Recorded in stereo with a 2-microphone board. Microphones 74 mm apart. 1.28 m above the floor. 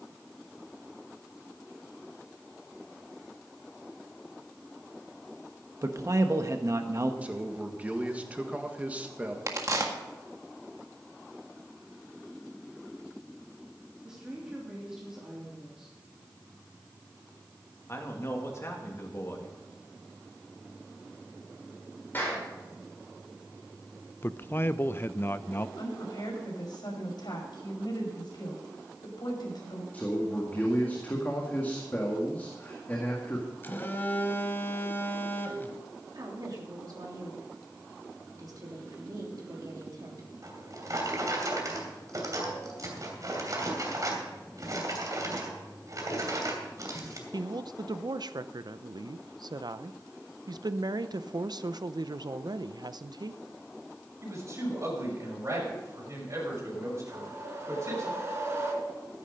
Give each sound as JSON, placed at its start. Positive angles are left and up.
{"t": 5.8, "sound": "a man speaking", "side_deg": -45, "distance_m": 1.3}
{"t": 7.2, "sound": "a man speaking", "side_deg": -20, "distance_m": 1.6}
{"t": 9.5, "sound": "a crack", "side_deg": -50, "distance_m": 1.7}
{"t": 14.0, "sound": "a woman speaking", "side_deg": -10, "distance_m": 3.0}
{"t": 17.9, "sound": "a man speaking", "side_deg": 40, "distance_m": 2.5}
{"t": 22.1, "sound": "a clap", "side_deg": 25, "distance_m": 5.0}
{"t": 24.2, "sound": "a man speaking", "side_deg": 30, "distance_m": 0.5}
{"t": 25.8, "sound": "a woman speaking", "side_deg": 75, "distance_m": 5.5}
{"t": 29.9, "sound": "a man speaking", "side_deg": 25, "distance_m": 1.8}
{"t": 33.6, "sound": "a phone buzzing", "side_deg": 30, "distance_m": 1.2}
{"t": 36.1, "sound": "a woman speaking", "side_deg": -60, "distance_m": 3.0}
{"t": 40.4, "sound": "a drawer", "side_deg": -50, "distance_m": 3.0}
{"t": 47.3, "sound": "a woman speaking", "side_deg": -65, "distance_m": 0.6}
{"t": 54.2, "sound": "a man speaking", "side_deg": -40, "distance_m": 6.0}
{"t": 57.1, "sound": "a whoosh", "side_deg": -35, "distance_m": 2.5}